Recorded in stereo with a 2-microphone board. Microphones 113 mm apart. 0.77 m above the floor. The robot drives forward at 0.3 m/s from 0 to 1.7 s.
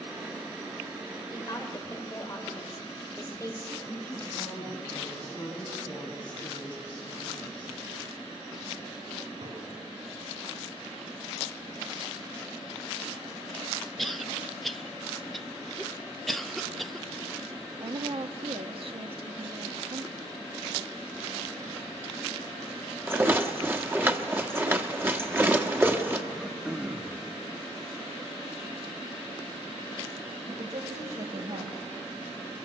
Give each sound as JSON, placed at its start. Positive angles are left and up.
{"t": 1.3, "sound": "a woman speaking", "side_deg": 30, "distance_m": 3.5}
{"t": 3.9, "sound": "a woman speaking", "side_deg": 10, "distance_m": 8.0}
{"t": 9.4, "sound": "a gunshot", "side_deg": -75, "distance_m": 9.0}
{"t": 14.0, "sound": "a cough", "side_deg": 0, "distance_m": 0.7}
{"t": 17.8, "sound": "a woman speaking", "side_deg": -55, "distance_m": 1.2}
{"t": 23.1, "sound": "a rattle", "side_deg": -20, "distance_m": 1.2}
{"t": 26.3, "sound": "throat clearing", "side_deg": -5, "distance_m": 1.0}
{"t": 30.5, "sound": "a woman speaking", "side_deg": -85, "distance_m": 3.0}